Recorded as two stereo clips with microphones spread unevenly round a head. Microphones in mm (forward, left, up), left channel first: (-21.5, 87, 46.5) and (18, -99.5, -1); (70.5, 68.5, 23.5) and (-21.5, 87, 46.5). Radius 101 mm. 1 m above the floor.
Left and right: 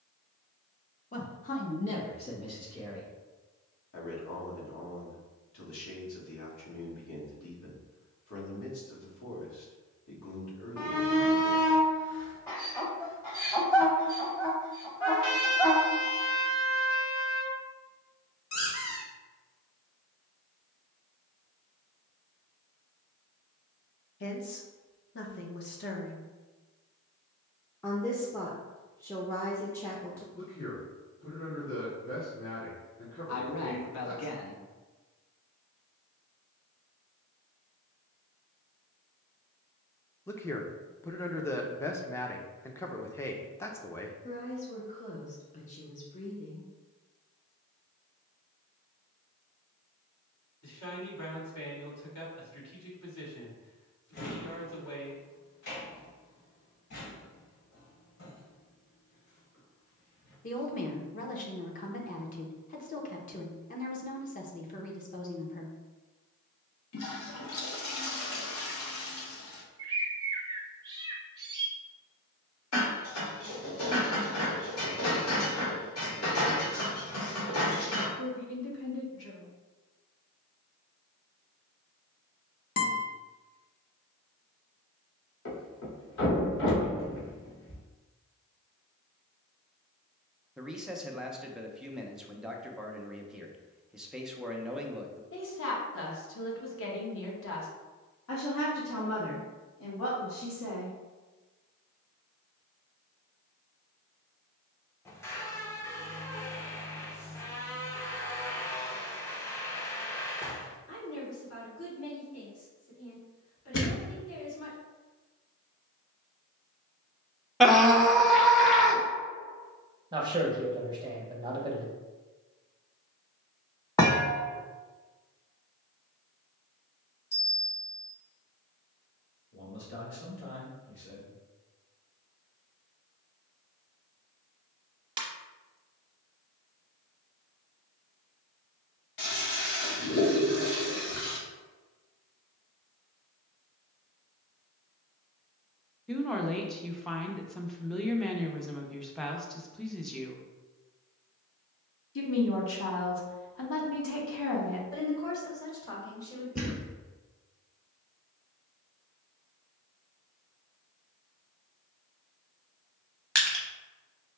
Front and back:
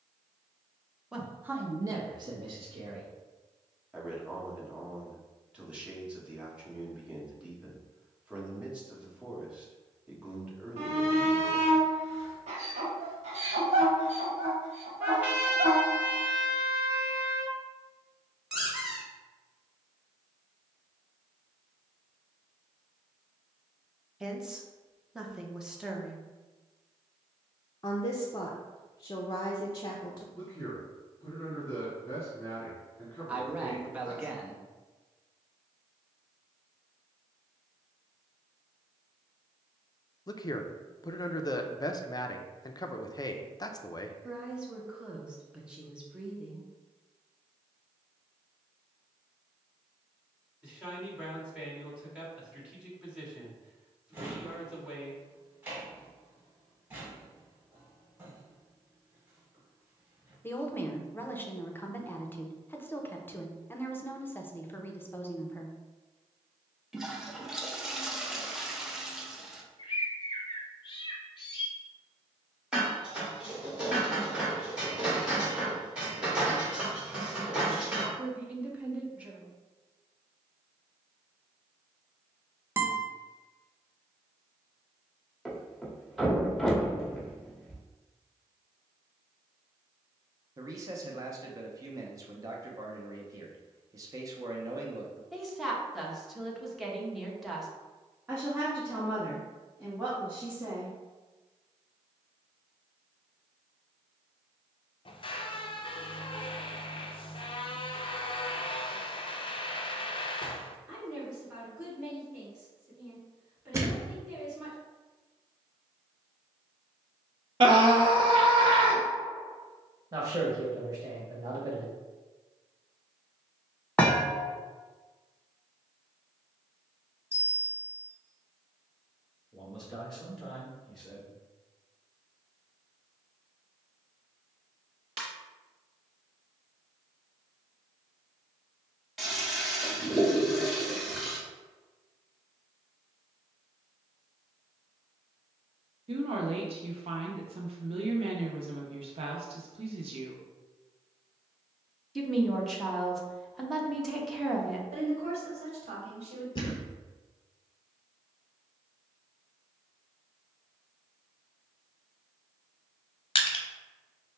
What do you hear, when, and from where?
1.1 s a man speaking: 65° left, 0.9 m; by 3.1 s 175° right, 1.2 m
3.9 s a man speaking: 85° left, 1.5 m
10.8 s a shout: 175° right, 1.2 m
15.0 s a trumpet: 100° left, 1.0 m
18.5 s a squeak: 85° left, 1.8 m
24.2 s a woman speaking: 75° left, 0.9 m
27.8 s a woman speaking: 15° left, 0.6 m
30.4 s a man speaking: 50° left, 1.8 m
33.3 s a man speaking: 90° left, 1.0 m
40.3 s a man speaking: 20° left, 0.5 m
44.2 s a woman speaking: 70° left, 0.7 m
50.6 s a man speaking: 90° left, 1.9 m
54.1 s a drawer: 105° left, 1.7 m
60.4 s a woman speaking: 45° left, 0.8 m
66.9 s a toilet flushing: 80° left, 0.8 m
69.8 s a bird: 5° left, 0.6 m
72.7 s dishes clattering: 90° left, 1.8 m
78.2 s a woman speaking: 85° left, 1.2 m
82.8 s a guitar: 100° left, 0.8 m
85.5 s a thud: 85° left, 1.7 m
90.6 s a man speaking: 140° right, 0.6 m
95.3 s a woman speaking: 75° left, 1.3 m
98.3 s a woman speaking: 95° left, 1.4 m
105.0 s a squeak: 25° left, 0.5 m
110.9 s a woman speaking: 85° left, 2.0 m
113.7 s a thud: 115° left, 0.8 m
117.6 s a scream: 155° right, 0.7 m
120.1 s a man speaking: 125° right, 0.9 m
124.0 s a thud: 80° left, 0.7 m
127.3 s a bell: 65° left, 1.7 m
129.5 s a man speaking: 70° left, 1.6 m
135.2 s a ringtone: 145° right, 0.8 m
139.2 s a toilet flushing: 85° left, 1.3 m
146.1 s a woman speaking: 160° right, 0.7 m
152.2 s a woman speaking: 75° left, 1.3 m
154.9 s a woman speaking: straight behind, 1.1 m
156.6 s a thud: 25° left, 1.3 m
163.3 s crushing: 15° left, 0.8 m